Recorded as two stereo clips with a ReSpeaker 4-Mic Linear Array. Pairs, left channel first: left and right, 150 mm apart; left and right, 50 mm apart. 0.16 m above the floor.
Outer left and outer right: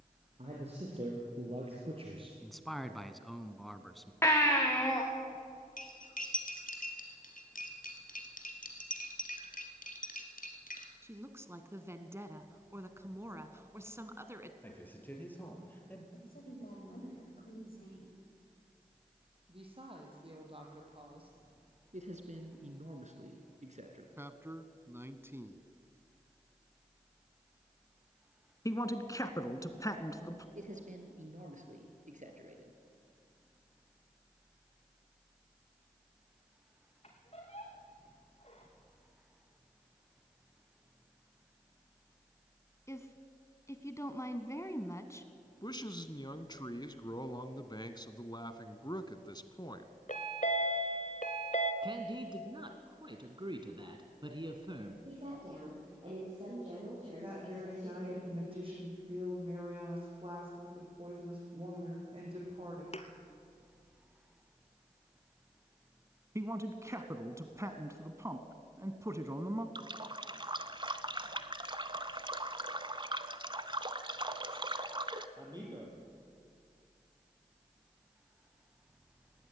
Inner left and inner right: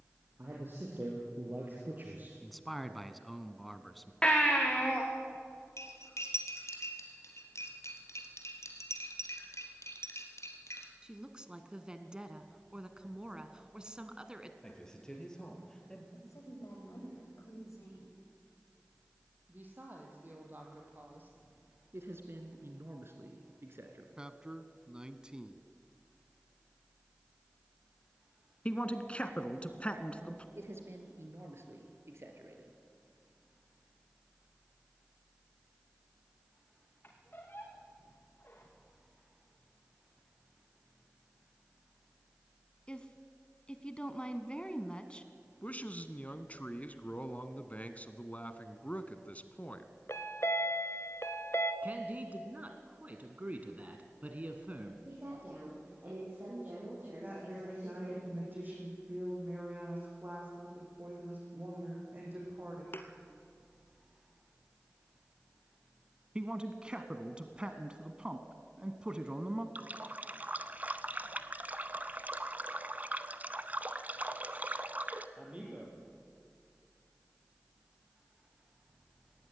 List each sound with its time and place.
0.4 s a man speaking: 45° right (ahead or behind), 5 m; by 2.3 s 35° right (ahead or behind), 2 m
2.4 s a man speaking: centre (ahead or behind), 1.1 m
4.2 s a baby crying: 15° left (ahead or behind), 4 m
5.8 s cutlery clinking: 65° left (ahead or behind), 2.5 m
11.0 s a woman speaking: 15° right (ahead or behind), 1.3 m
14.6 s a man speaking: 10° left (ahead or behind), 4 m
16.1 s a woman speaking: 75° left (ahead or behind), 9.5 m
19.5 s a woman speaking: 40° right (ahead or behind), 4.5 m
21.9 s a man speaking: 55° right (ahead or behind), 2.5 m
24.2 s a man speaking: 15° right (ahead or behind), 1.1 m
28.6 s a man speaking: 25° left (ahead or behind), 1.4 m
30.6 s a man speaking: 55° right (ahead or behind), 3.5 m
37.0 s a squeak: 45° left (ahead or behind), 5 m
42.9 s a woman speaking: 20° left (ahead or behind), 1.3 m
45.6 s a man speaking: 30° left (ahead or behind), 1.2 m
50.1 s a chime: 55° left (ahead or behind), 1.1 m
51.8 s a man speaking: 30° right (ahead or behind), 1.6 m
55.0 s a woman speaking: 45° right (ahead or behind), 8.5 m
57.2 s a woman speaking: 35° right (ahead or behind), 9.5 m
62.9 s a thud: 45° left (ahead or behind), 1.3 m
66.3 s a man speaking: 20° right (ahead or behind), 1.1 m
69.8 s a running tap: 35° right (ahead or behind), 0.9 m
75.4 s a man speaking: 30° right (ahead or behind), 6 m